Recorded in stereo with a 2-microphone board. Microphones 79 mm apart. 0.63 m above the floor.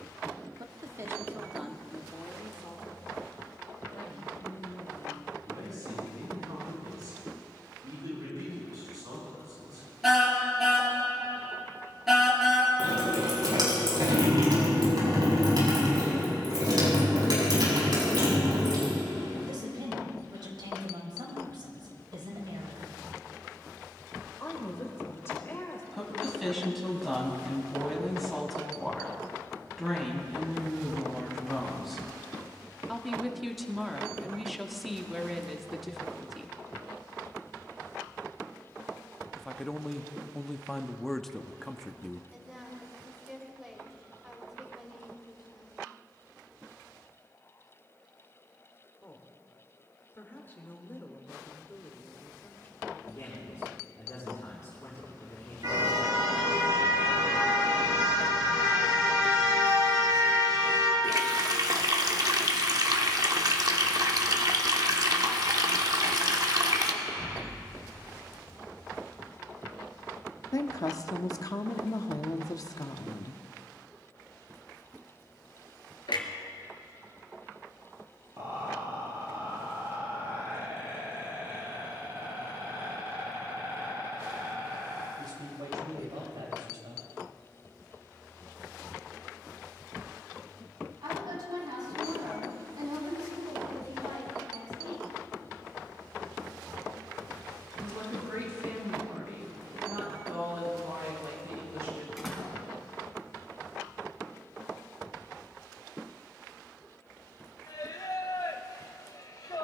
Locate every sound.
0.6 s a woman speaking: 55° right (ahead or behind), 1.0 m; by 5.3 s 45° left (ahead or behind), 3.5 m
5.4 s a man speaking: 50° right (ahead or behind), 6 m
10.0 s a car horn: 5° right (ahead or behind), 6 m
12.8 s dripping: 65° right (ahead or behind), 6 m
19.4 s a woman speaking: 70° right (ahead or behind), 3.5 m
24.4 s a woman speaking: 35° left (ahead or behind), 3 m
25.9 s a woman speaking: centre (ahead or behind), 4 m
32.9 s a woman speaking: centre (ahead or behind), 1.1 m
39.4 s a man speaking: 5° left (ahead or behind), 0.7 m
42.3 s a woman speaking: 5° right (ahead or behind), 2.5 m
49.0 s a woman speaking: 25° left (ahead or behind), 1.8 m
53.0 s a man speaking: 30° left (ahead or behind), 6.5 m
55.6 s a car horn: 60° right (ahead or behind), 6 m
61.0 s a running tap: 50° right (ahead or behind), 1.0 m
67.0 s an explosion: 10° right (ahead or behind), 5.5 m
70.5 s a woman speaking: 50° left (ahead or behind), 0.9 m
76.1 s a clunk: 75° left (ahead or behind), 1.8 m
78.4 s a rattle: 35° right (ahead or behind), 7.5 m
85.2 s a man speaking: 60° right (ahead or behind), 4 m
91.0 s a woman speaking: 65° right (ahead or behind), 5.5 m
97.8 s a woman speaking: 35° right (ahead or behind), 4.5 m
102.2 s a door slam: centre (ahead or behind), 4 m
107.7 s singing: 50° left (ahead or behind), 0.9 m